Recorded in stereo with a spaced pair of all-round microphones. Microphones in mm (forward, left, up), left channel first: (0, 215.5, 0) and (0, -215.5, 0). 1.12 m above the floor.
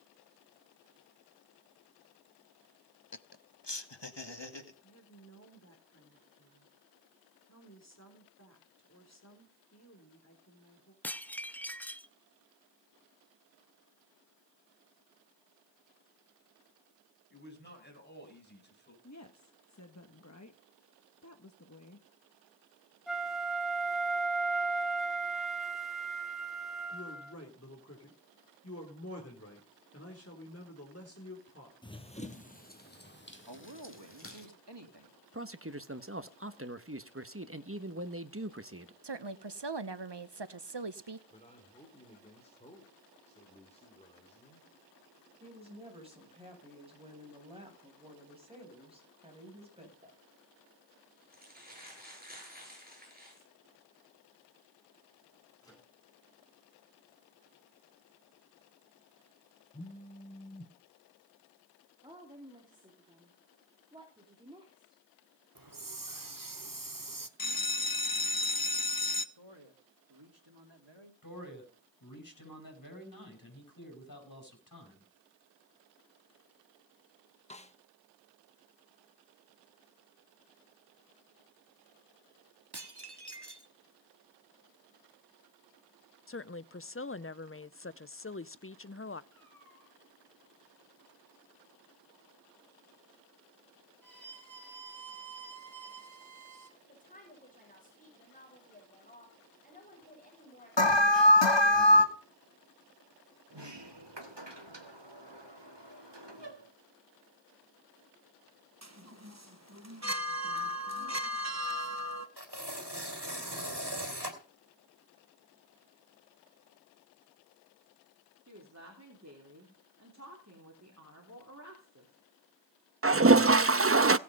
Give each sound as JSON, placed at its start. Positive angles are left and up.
{"t": 3.1, "sound": "laughter", "side_deg": 50, "distance_m": 0.9}
{"t": 4.8, "sound": "a woman speaking", "side_deg": 35, "distance_m": 3.5}
{"t": 11.0, "sound": "dishes clattering", "side_deg": 5, "distance_m": 0.6}
{"t": 17.3, "sound": "a man speaking", "side_deg": 25, "distance_m": 8.0}
{"t": 19.0, "sound": "a woman speaking", "side_deg": 35, "distance_m": 1.4}
{"t": 23.1, "sound": "a flute", "side_deg": 0, "distance_m": 2.5}
{"t": 26.9, "sound": "a man speaking", "side_deg": 30, "distance_m": 3.5}
{"t": 31.8, "sound": "running footsteps", "side_deg": 10, "distance_m": 1.8}
{"t": 33.5, "sound": "a man speaking", "side_deg": -65, "distance_m": 2.5}
{"t": 35.3, "sound": "a man speaking", "side_deg": -30, "distance_m": 1.1}
{"t": 39.0, "sound": "a woman speaking", "side_deg": -65, "distance_m": 0.9}
{"t": 41.3, "sound": "a man speaking", "side_deg": 15, "distance_m": 3.5}
{"t": 45.4, "sound": "a woman speaking", "side_deg": -15, "distance_m": 7.0}
{"t": 50.0, "sound": "crumpling", "side_deg": -20, "distance_m": 8.0}
{"t": 55.6, "sound": "a microwave", "side_deg": 10, "distance_m": 9.5}
{"t": 59.7, "sound": "a phone buzzing", "side_deg": 15, "distance_m": 0.8}
{"t": 62.0, "sound": "a woman speaking", "side_deg": -10, "distance_m": 3.5}
{"t": 65.5, "sound": "a hiss", "side_deg": -45, "distance_m": 1.1}
{"t": 67.4, "sound": "a bell", "side_deg": 50, "distance_m": 1.0}
{"t": 69.3, "sound": "a man speaking", "side_deg": -70, "distance_m": 2.5}
{"t": 71.2, "sound": "a man speaking", "side_deg": 45, "distance_m": 6.5}
{"t": 77.5, "sound": "a snare drum", "side_deg": 15, "distance_m": 1.0}
{"t": 82.7, "sound": "dishes clattering", "side_deg": -60, "distance_m": 1.6}
{"t": 86.3, "sound": "a woman speaking", "side_deg": 30, "distance_m": 0.6}
{"t": 89.3, "sound": "a cat meowing", "side_deg": 5, "distance_m": 6.5}
{"t": 94.0, "sound": "a violin", "side_deg": -40, "distance_m": 4.0}
{"t": 96.8, "sound": "a woman speaking", "side_deg": 15, "distance_m": 6.0}
{"t": 100.8, "sound": "an alarm", "side_deg": 70, "distance_m": 1.6}
{"t": 103.5, "sound": "a sliding door", "side_deg": -65, "distance_m": 2.5}
{"t": 108.8, "sound": "a chime", "side_deg": -35, "distance_m": 1.4}
{"t": 112.4, "sound": "tearing paper", "side_deg": -60, "distance_m": 3.0}
{"t": 118.5, "sound": "a woman speaking", "side_deg": -35, "distance_m": 3.0}
{"t": 123.0, "sound": "a toilet flushing", "side_deg": -30, "distance_m": 0.5}